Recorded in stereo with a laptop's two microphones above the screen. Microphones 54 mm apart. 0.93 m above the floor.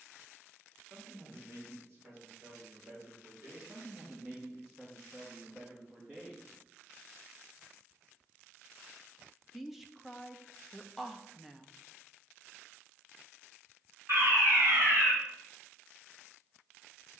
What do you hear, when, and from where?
0.9 s a man speaking: 45° right (ahead or behind), 3.5 m
3.7 s a man speaking: 30° right (ahead or behind), 1.7 m
9.5 s a woman speaking: 5° right (ahead or behind), 0.9 m
14.1 s a fire alarm: 50° right (ahead or behind), 3 m